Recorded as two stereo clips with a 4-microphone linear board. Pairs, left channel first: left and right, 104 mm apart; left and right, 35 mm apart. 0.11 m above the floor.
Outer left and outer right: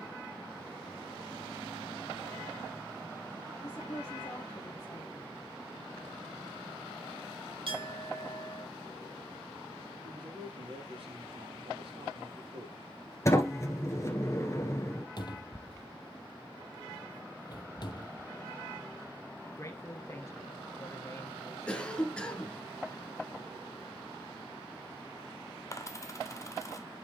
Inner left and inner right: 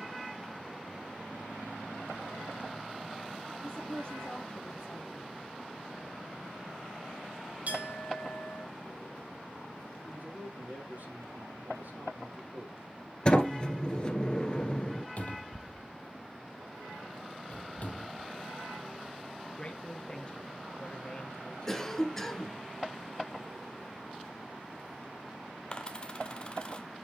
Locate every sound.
3.6 s a woman speaking: 40° left (ahead or behind), 2 m
7.7 s a clink: 60° right (ahead or behind), 3.5 m
10.0 s a man speaking: 70° right (ahead or behind), 5 m
13.2 s a sliding door: 30° left (ahead or behind), 1.4 m
15.2 s a cupboard door: 45° left (ahead or behind), 1.0 m
19.4 s a man speaking: 30° left (ahead or behind), 1.6 m
21.7 s a cough: 10° left (ahead or behind), 1.5 m
25.7 s a dropped coin: 30° left (ahead or behind), 0.6 m